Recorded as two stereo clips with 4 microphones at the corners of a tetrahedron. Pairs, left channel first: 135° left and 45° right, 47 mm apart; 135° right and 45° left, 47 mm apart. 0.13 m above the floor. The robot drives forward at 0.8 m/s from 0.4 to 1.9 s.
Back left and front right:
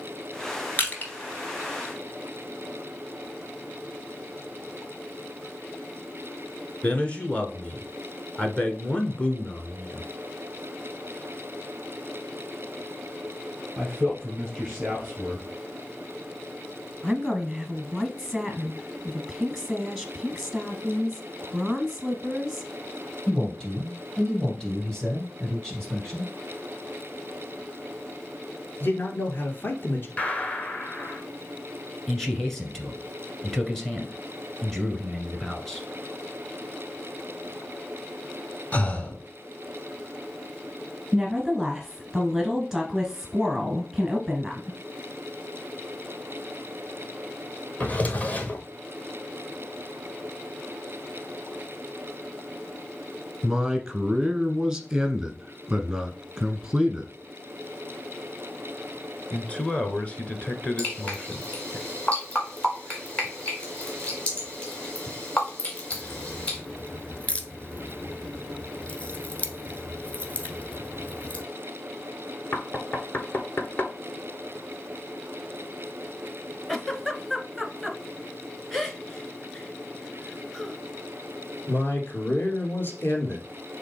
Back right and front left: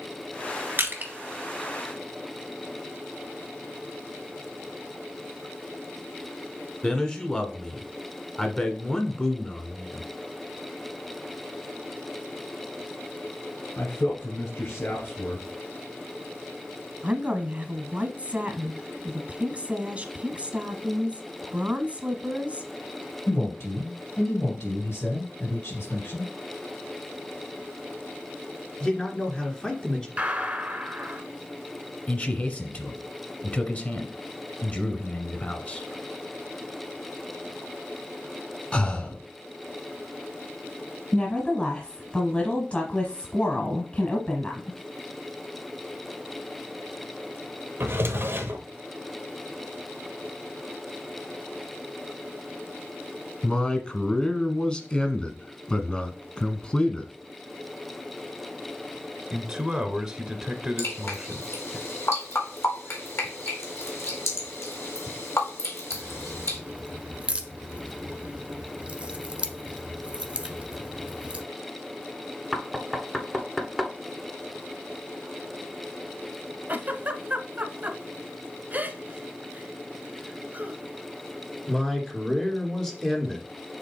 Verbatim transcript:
Then as you love me, I beg one boon on you. I felt for Mister Sapsworth. I'm going to have a white satin with a pink sash, pink stockings, bronze slippers. He won't do, and he won't do, he said at each inspection. He did not know how to fight the magician. And she hastened to him, and took his hand, and drew him into the palace. Nevertheless, the little Douglas squirrel can open them. My career was ended, but not completed. In two hours, he detected its motion. My career was ended,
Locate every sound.
0.8 s crushing: 85° left, 3.5 m; by 1.1 s 90° left, 3.5 m
6.8 s a man speaking: 165° left, 1.2 m
13.8 s a man speaking: 140° right, 2 m
17.0 s a woman speaking: 55° left, 1.1 m
23.3 s a man speaking: 150° right, 4 m
28.8 s a man speaking: 155° left, 1.7 m
30.2 s a gunshot: 95° left, 1.2 m
32.1 s a man speaking: 145° right, 1.5 m
38.7 s breathing: 175° left, 1.3 m
41.1 s a woman speaking: 120° right, 1.3 m
47.8 s a drawer: 80° left, 1.1 m
53.4 s a man speaking: 105° right, 1.3 m
59.3 s a man speaking: 115° left, 1.2 m
60.8 s dripping: 155° right, 3 m
65.9 s a crack: 100° left, 1.0 m
72.5 s knocking: 140° left, 1.4 m
76.7 s a giggle: 60° left, 0.9 m
81.7 s a man speaking: 150° left, 1.9 m